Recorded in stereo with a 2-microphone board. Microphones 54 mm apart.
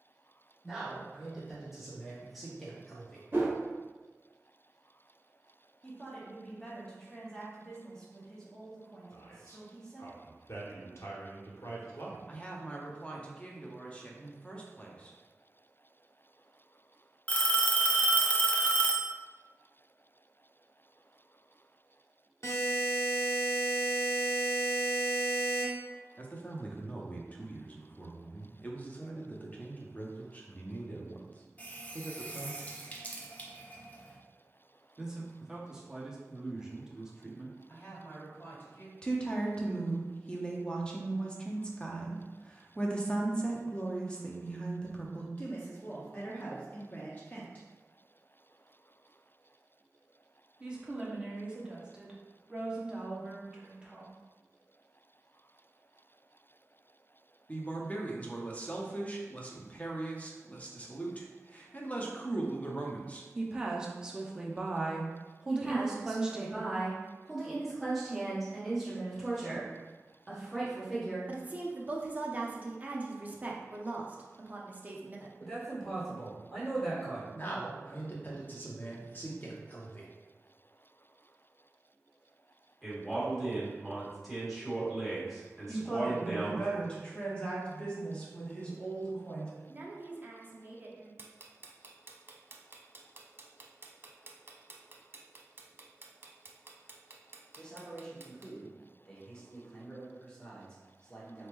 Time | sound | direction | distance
0.6 | a man speaking | 15° right (ahead or behind) | 1.6 m
3.3 | a whoosh | 40° right (ahead or behind) | 1.2 m
5.8 | a woman speaking | 10° left (ahead or behind) | 1.2 m
9.1 | a man speaking | 55° left (ahead or behind) | 1.2 m
12.3 | a woman speaking | 20° left (ahead or behind) | 0.6 m
17.3 | a phone ringing | 25° left (ahead or behind) | 0.5 m
22.4 | a buzzer | 55° left (ahead or behind) | 1.1 m
26.2 | a man speaking | 25° left (ahead or behind) | 0.7 m
31.6 | a running tap | 25° left (ahead or behind) | 0.6 m
35.0 | a man speaking | 15° right (ahead or behind) | 0.8 m
37.7 | a woman speaking | 40° left (ahead or behind) | 1.9 m
39.0 | a woman speaking | 15° left (ahead or behind) | 0.6 m
45.4 | a woman speaking | 30° left (ahead or behind) | 0.7 m
50.6 | a woman speaking | 20° right (ahead or behind) | 0.9 m
57.5 | a man speaking | 25° left (ahead or behind) | 0.6 m
63.4 | a woman speaking | 15° right (ahead or behind) | 0.6 m
65.5 | a woman speaking | 5° right (ahead or behind) | 1.1 m
71.3 | a woman speaking | 30° right (ahead or behind) | 0.6 m
75.4 | a man speaking | 5° left (ahead or behind) | 1.6 m
77.3 | a man speaking | 35° left (ahead or behind) | 0.7 m
82.8 | a man speaking | centre (ahead or behind) | 1.8 m
85.7 | a woman speaking | 20° left (ahead or behind) | 1.1 m
89.7 | a woman speaking | 35° right (ahead or behind) | 0.9 m
91.2 | ticking | 40° right (ahead or behind) | 0.5 m
97.6 | a man speaking | 15° left (ahead or behind) | 1.2 m